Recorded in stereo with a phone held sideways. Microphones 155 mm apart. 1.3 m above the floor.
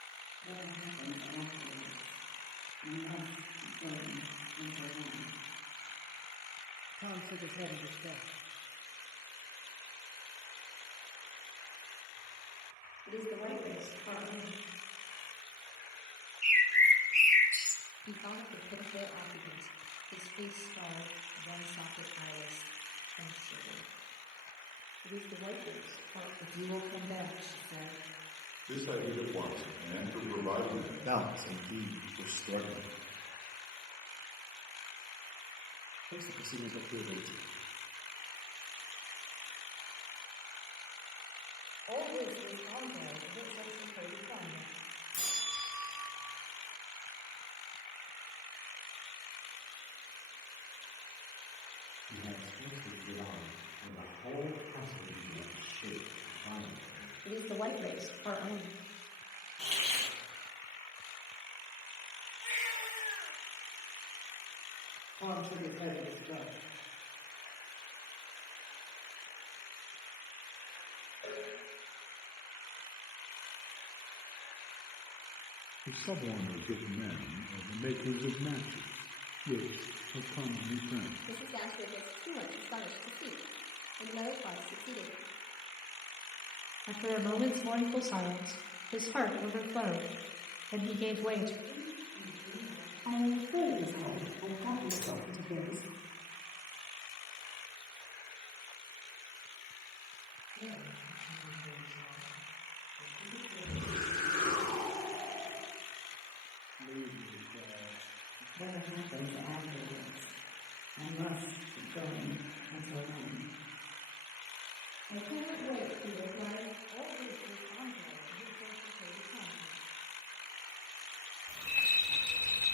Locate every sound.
0.4 s a woman speaking: 85° left, 2.5 m
7.0 s a man speaking: 60° right (ahead or behind), 0.5 m
13.1 s a woman speaking: 50° left (ahead or behind), 3 m
16.4 s a bird: 55° right (ahead or behind), 0.9 m
18.1 s a woman speaking: 90° left, 1.1 m
25.0 s a woman speaking: 50° right (ahead or behind), 1.1 m
26.4 s a woman speaking: 80° right, 1.5 m
28.7 s a man speaking: 30° right (ahead or behind), 2.5 m
31.1 s a man speaking: 55° right (ahead or behind), 1.1 m
36.1 s a man speaking: 65° right (ahead or behind), 1.0 m
41.9 s a woman speaking: 50° right (ahead or behind), 2.5 m
45.1 s a bell: 55° left (ahead or behind), 1.8 m
52.1 s a man speaking: 75° left (ahead or behind), 4 m
57.2 s a woman speaking: 25° left (ahead or behind), 1.6 m
59.6 s a hiss: 40° right (ahead or behind), 1.5 m
62.4 s a baby crying: 45° right (ahead or behind), 2 m
65.2 s a man speaking: 45° left (ahead or behind), 2.5 m
71.2 s a cowbell: 75° left (ahead or behind), 3.5 m
75.9 s a man speaking: 10° left (ahead or behind), 0.6 m
81.3 s a woman speaking: 30° left (ahead or behind), 1.1 m
86.9 s a woman speaking: 5° right (ahead or behind), 1.0 m
91.7 s a woman speaking: 55° left (ahead or behind), 4 m
93.0 s a woman speaking: 50° right (ahead or behind), 2.5 m
94.9 s a finger snap: 90° left, 4.5 m
100.5 s a woman speaking: 45° left (ahead or behind), 4.5 m
103.6 s a whoosh: 60° left (ahead or behind), 4 m
106.8 s a man speaking: 40° right (ahead or behind), 1.4 m
108.5 s a woman speaking: 15° left (ahead or behind), 3.5 m
115.1 s a woman speaking: 70° left (ahead or behind), 4.5 m
116.9 s a woman speaking: 15° left (ahead or behind), 1.3 m
121.5 s a rattle: 10° right (ahead or behind), 3.5 m